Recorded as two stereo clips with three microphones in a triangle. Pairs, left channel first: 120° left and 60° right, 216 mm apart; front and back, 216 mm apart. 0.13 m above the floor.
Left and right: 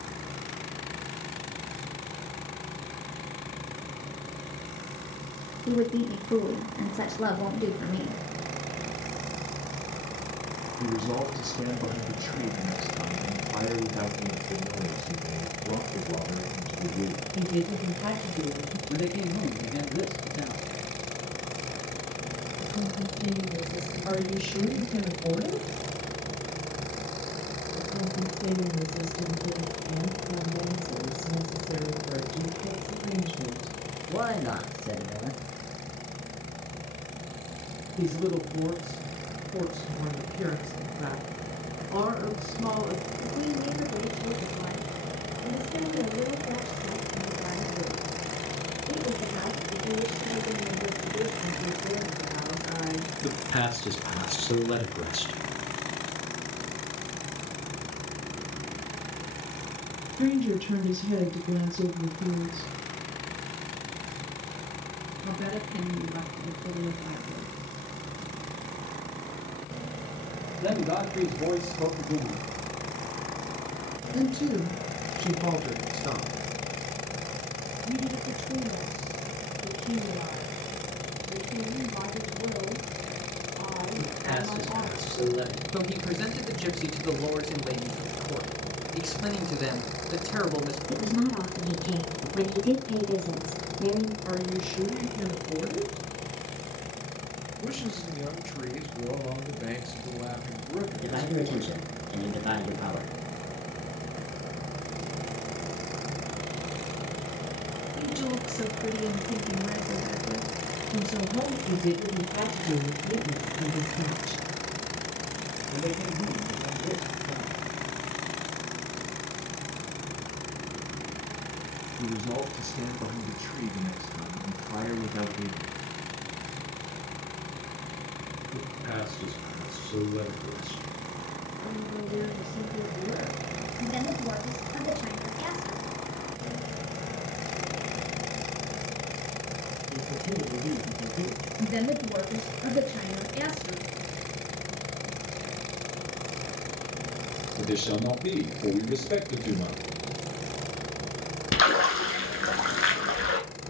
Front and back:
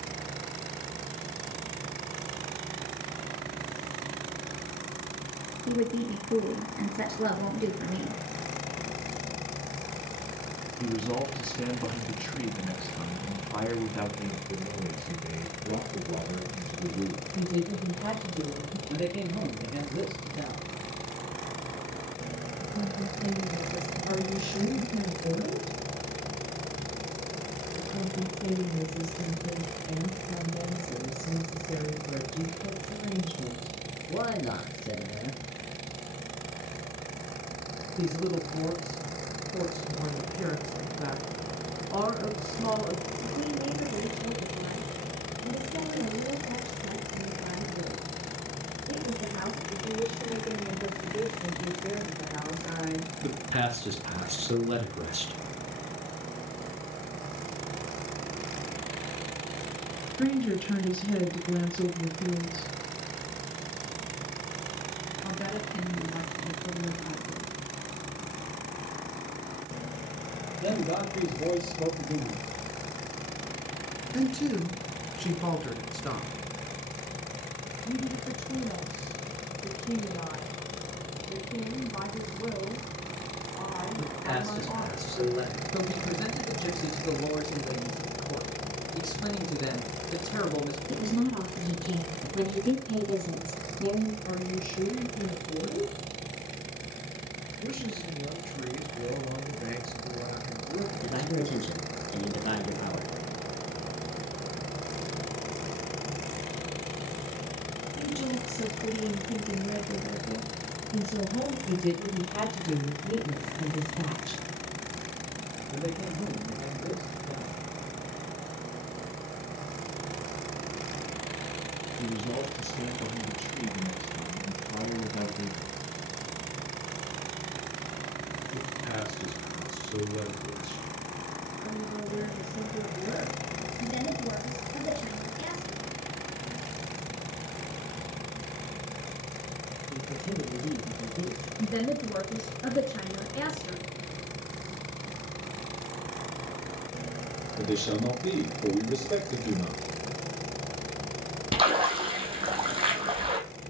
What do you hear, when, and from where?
5.7 s a woman speaking: 170° right, 1.5 m
10.8 s a man speaking: 70° right, 1.6 m
14.5 s a man speaking: 165° left, 1.5 m
17.3 s a woman speaking: 110° right, 3 m
18.9 s a man speaking: 140° left, 3.5 m
22.6 s a woman speaking: 100° left, 3.5 m
24.1 s a woman speaking: 150° right, 3 m
27.8 s a woman speaking: 65° left, 2 m
34.1 s a man speaking: 5° left, 1.1 m
38.0 s a man speaking: 120° right, 1.3 m
43.2 s a woman speaking: straight behind, 3 m
49.7 s a woman speaking: 100° right, 3 m
53.2 s a man speaking: 155° left, 1.2 m
60.2 s a woman speaking: 80° right, 1.3 m
65.2 s a woman speaking: 80° right, 2.5 m
70.6 s a man speaking: 140° right, 3 m
74.1 s a man speaking: 90° right, 1.3 m
77.8 s a woman speaking: 70° right, 1.9 m
84.0 s a man speaking: 110° left, 3.5 m
85.7 s a man speaking: 30° left, 1.5 m
90.9 s a woman speaking: 175° right, 1.8 m
94.2 s a woman speaking: 25° left, 1.6 m
97.6 s a man speaking: 150° right, 1.7 m
101.0 s a man speaking: 25° right, 1.2 m
108.0 s a woman speaking: 25° left, 1.6 m
111.7 s a woman speaking: 90° left, 3 m
115.7 s a man speaking: 115° left, 3 m
122.0 s a man speaking: 5° left, 1.6 m
128.5 s a man speaking: 155° left, 2 m
131.6 s a man speaking: 115° left, 1.9 m
133.8 s a woman speaking: 30° left, 2 m
139.9 s a man speaking: 65° right, 1.6 m
141.6 s a woman speaking: 70° right, 1.7 m
147.6 s a man speaking: 115° left, 2.5 m
151.5 s a splash: 115° left, 1.0 m